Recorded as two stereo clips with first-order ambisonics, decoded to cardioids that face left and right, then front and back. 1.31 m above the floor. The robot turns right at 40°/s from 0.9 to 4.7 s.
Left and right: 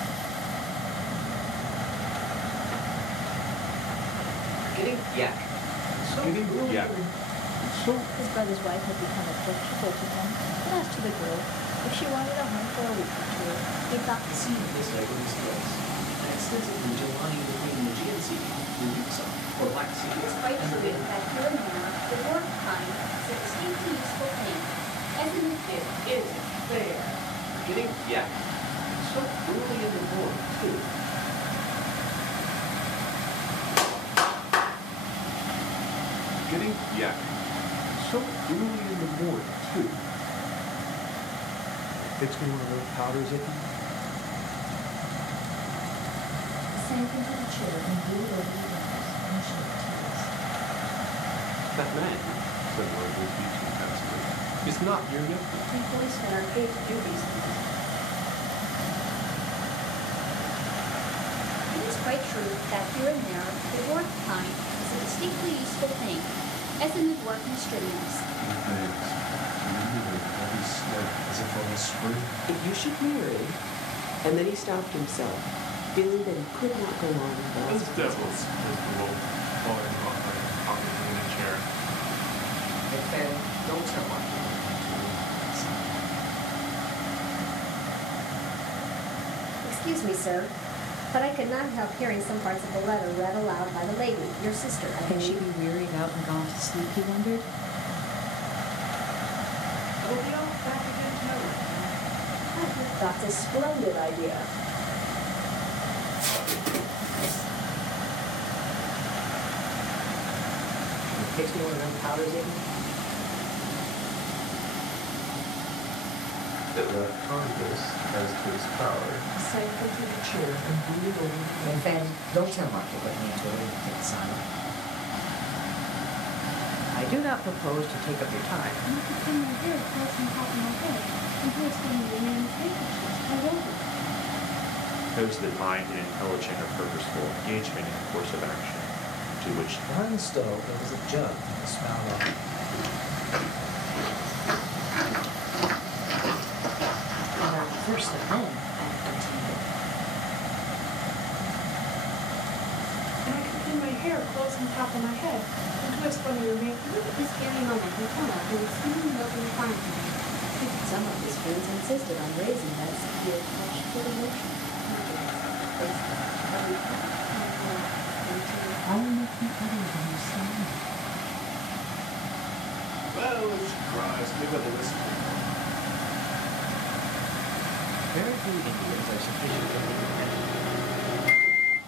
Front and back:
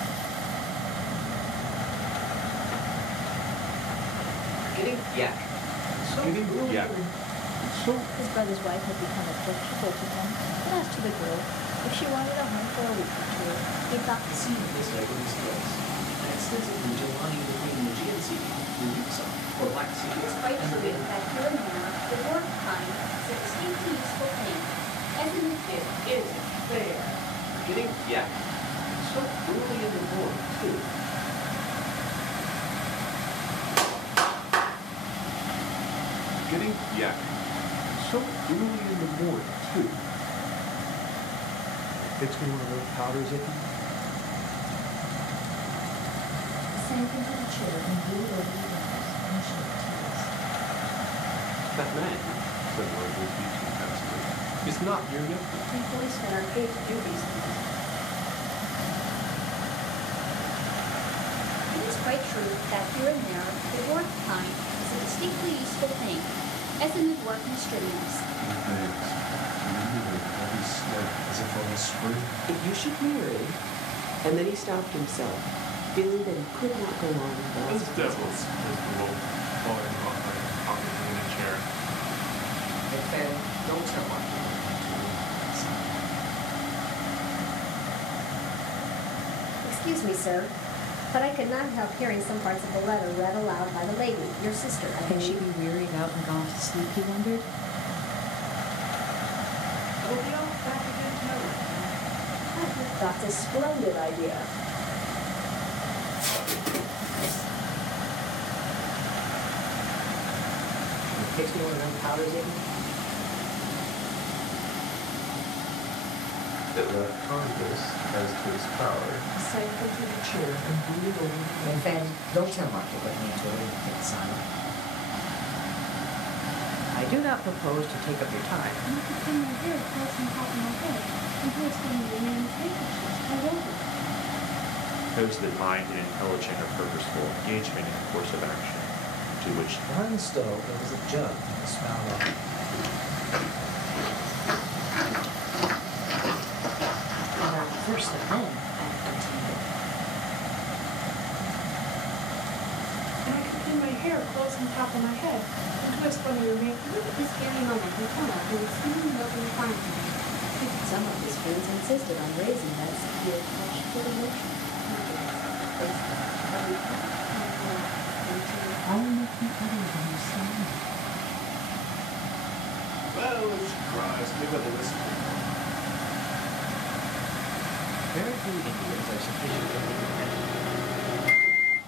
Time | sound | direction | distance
4.6 | a man speaking | 50° right | 2.5 m
6.1 | a man speaking | 140° left | 0.6 m
8.2 | a woman speaking | 40° left | 0.5 m
14.3 | a man speaking | 90° right | 2 m
20.1 | a woman speaking | 90° right | 2.5 m
25.7 | a woman speaking | 105° right | 1.8 m
27.5 | a man speaking | 55° right | 2.5 m
33.8 | a clap | 130° left | 0.8 m
36.4 | a man speaking | 25° left | 0.9 m
41.9 | a man speaking | 65° left | 0.6 m
46.7 | a woman speaking | 135° right | 2 m
51.8 | a man speaking | 100° right | 0.8 m
55.7 | a woman speaking | 65° right | 2.5 m
61.7 | a woman speaking | 150° right | 1.0 m
68.4 | a man speaking | 150° right | 1.5 m
72.5 | a woman speaking | 120° left | 0.8 m
77.7 | a man speaking | 135° right | 0.9 m
82.9 | a man speaking | 150° right | 1.6 m
89.6 | a woman speaking | 40° right | 0.9 m
95.1 | a woman speaking | 50° left | 0.6 m
100.0 | a woman speaking | 100° right | 3 m
102.9 | a woman speaking | 100° right | 2 m
105.9 | tape being pulled | 90° right | 2.5 m
111.1 | a man speaking | 140° right | 1.4 m
116.8 | a man speaking | 30° right | 1.9 m
119.3 | a woman speaking | 75° right | 2 m
121.6 | a man speaking | 65° right | 1.5 m
126.9 | a man speaking | 165° right | 0.5 m
128.9 | a woman speaking | 120° left | 0.8 m
135.2 | a man speaking | 25° left | 0.8 m
139.9 | a man speaking | 125° left | 0.9 m
142.1 | footsteps | 35° left | 1.8 m
147.4 | a woman speaking | 135° right | 1.4 m
153.3 | a woman speaking | 165° left | 1.3 m
156.8 | a woman speaking | 50° right | 2.5 m
160.8 | a woman speaking | 20° right | 1.1 m
163.2 | a woman speaking | 110° right | 2 m
168.8 | a woman speaking | 55° right | 3 m
173.1 | a man speaking | 145° right | 1.6 m
178.1 | a man speaking | 100° right | 0.5 m
179.5 | a microwave | 55° left | 1.1 m